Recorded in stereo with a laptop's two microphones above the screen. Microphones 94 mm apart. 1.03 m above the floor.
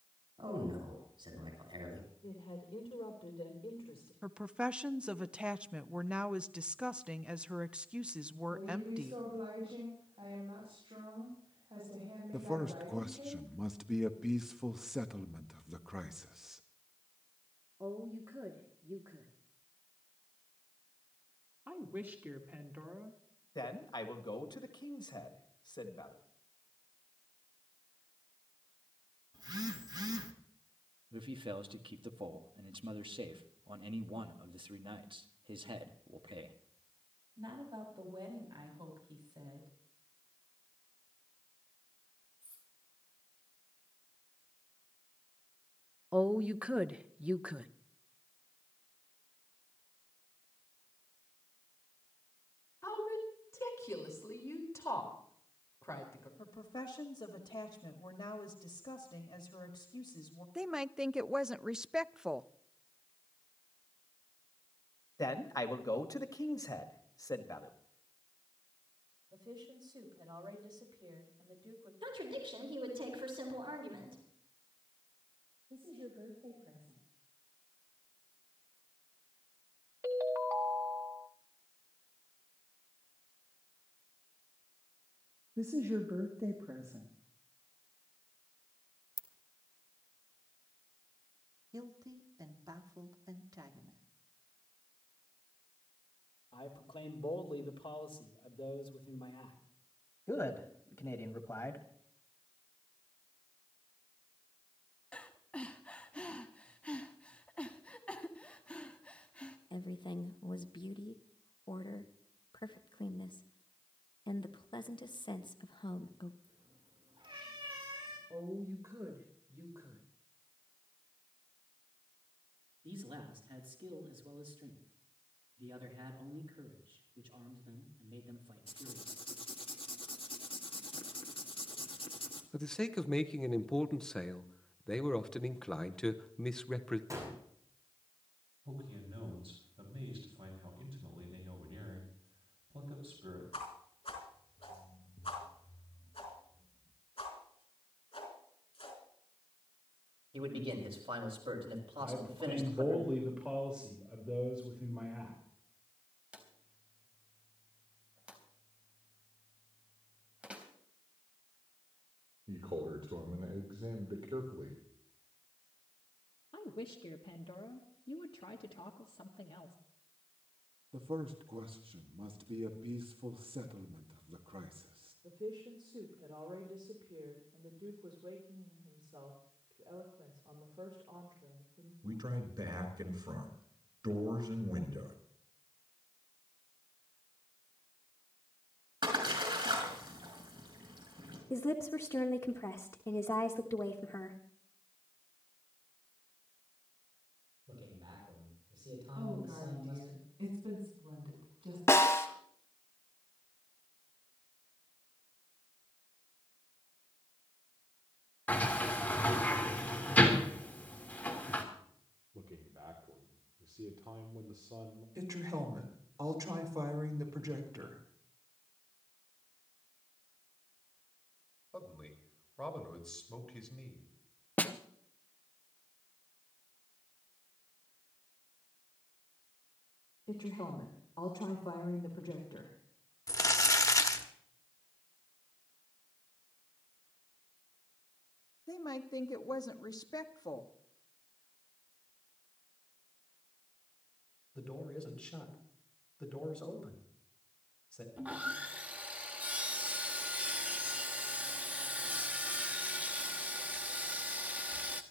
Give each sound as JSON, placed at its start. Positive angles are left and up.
{"t": 0.4, "sound": "a man speaking", "side_deg": -65, "distance_m": 6.0}
{"t": 2.2, "sound": "a woman speaking", "side_deg": 85, "distance_m": 3.5}
{"t": 4.2, "sound": "a woman speaking", "side_deg": -10, "distance_m": 0.7}
{"t": 8.5, "sound": "a woman speaking", "side_deg": -85, "distance_m": 6.5}
{"t": 12.3, "sound": "a man speaking", "side_deg": -5, "distance_m": 1.2}
{"t": 17.8, "sound": "a woman speaking", "side_deg": -30, "distance_m": 2.5}
{"t": 21.7, "sound": "a woman speaking", "side_deg": -20, "distance_m": 1.3}
{"t": 23.6, "sound": "a man speaking", "side_deg": 50, "distance_m": 1.7}
{"t": 29.3, "sound": "a phone buzzing", "side_deg": -45, "distance_m": 1.2}
{"t": 31.1, "sound": "a man speaking", "side_deg": -65, "distance_m": 1.7}
{"t": 37.4, "sound": "a woman speaking", "side_deg": -55, "distance_m": 5.5}
{"t": 42.4, "sound": "cutlery clinking", "side_deg": -80, "distance_m": 5.5}
{"t": 46.1, "sound": "a woman speaking", "side_deg": -15, "distance_m": 0.9}
{"t": 52.8, "sound": "a woman speaking", "side_deg": 30, "distance_m": 4.5}
{"t": 56.4, "sound": "a woman speaking", "side_deg": 60, "distance_m": 1.7}
{"t": 60.5, "sound": "a woman speaking", "side_deg": -5, "distance_m": 0.5}
{"t": 65.2, "sound": "a man speaking", "side_deg": 40, "distance_m": 1.4}
{"t": 69.3, "sound": "a woman speaking", "side_deg": -50, "distance_m": 5.0}
{"t": 72.0, "sound": "a woman speaking", "side_deg": -70, "distance_m": 4.5}
{"t": 75.7, "sound": "a woman speaking", "side_deg": -85, "distance_m": 4.5}
{"t": 80.0, "sound": "a ringtone", "side_deg": -35, "distance_m": 1.1}
{"t": 85.6, "sound": "a woman speaking", "side_deg": -35, "distance_m": 2.0}
{"t": 89.2, "sound": "a ringtone", "side_deg": 50, "distance_m": 1.1}
{"t": 91.7, "sound": "a woman speaking", "side_deg": -40, "distance_m": 2.5}
{"t": 96.5, "sound": "a man speaking", "side_deg": 65, "distance_m": 3.0}
{"t": 100.3, "sound": "a man speaking", "side_deg": 30, "distance_m": 1.5}
{"t": 105.1, "sound": "breathing", "side_deg": 15, "distance_m": 1.2}
{"t": 109.7, "sound": "a woman speaking", "side_deg": 55, "distance_m": 1.5}
{"t": 116.4, "sound": "a cat meowing", "side_deg": -70, "distance_m": 7.0}
{"t": 118.3, "sound": "a woman speaking", "side_deg": -30, "distance_m": 3.5}
{"t": 122.8, "sound": "a man speaking", "side_deg": -70, "distance_m": 3.0}
{"t": 128.7, "sound": "writing", "side_deg": 75, "distance_m": 1.7}
{"t": 132.5, "sound": "a man speaking", "side_deg": 5, "distance_m": 0.8}
{"t": 137.1, "sound": "a gunshot", "side_deg": -35, "distance_m": 6.0}
{"t": 138.7, "sound": "a man speaking", "side_deg": -85, "distance_m": 5.5}
{"t": 143.5, "sound": "a whoosh", "side_deg": 80, "distance_m": 4.0}
{"t": 150.3, "sound": "a man speaking", "side_deg": -80, "distance_m": 5.0}
{"t": 152.0, "sound": "a man speaking", "side_deg": -10, "distance_m": 4.0}
{"t": 156.3, "sound": "a drawer", "side_deg": -15, "distance_m": 3.5}
{"t": 162.5, "sound": "a man speaking", "side_deg": -65, "distance_m": 3.5}
{"t": 166.5, "sound": "a woman speaking", "side_deg": 80, "distance_m": 1.7}
{"t": 170.9, "sound": "a man speaking", "side_deg": -75, "distance_m": 1.7}
{"t": 175.2, "sound": "a woman speaking", "side_deg": -60, "distance_m": 3.5}
{"t": 182.0, "sound": "a man speaking", "side_deg": -55, "distance_m": 4.0}
{"t": 189.0, "sound": "a splash", "side_deg": -65, "distance_m": 5.5}
{"t": 191.5, "sound": "a woman speaking", "side_deg": 35, "distance_m": 1.2}
{"t": 197.7, "sound": "a man speaking", "side_deg": -70, "distance_m": 6.0}
{"t": 199.2, "sound": "a woman speaking", "side_deg": -80, "distance_m": 10.0}
{"t": 201.9, "sound": "a snare drum", "side_deg": 30, "distance_m": 2.5}
{"t": 208.5, "sound": "a sliding door", "side_deg": 15, "distance_m": 3.5}
{"t": 212.3, "sound": "a man speaking", "side_deg": -45, "distance_m": 2.5}
{"t": 215.2, "sound": "a woman speaking", "side_deg": -40, "distance_m": 5.5}
{"t": 221.7, "sound": "a man speaking", "side_deg": 5, "distance_m": 4.5}
{"t": 224.6, "sound": "a snare drum", "side_deg": 15, "distance_m": 0.8}
{"t": 230.3, "sound": "a woman speaking", "side_deg": 55, "distance_m": 3.0}
{"t": 233.3, "sound": "crumpling", "side_deg": 40, "distance_m": 1.2}
{"t": 238.7, "sound": "a woman speaking", "side_deg": 45, "distance_m": 1.7}
{"t": 244.6, "sound": "a man speaking", "side_deg": 10, "distance_m": 6.5}
{"t": 248.2, "sound": "sawing", "side_deg": -15, "distance_m": 1.1}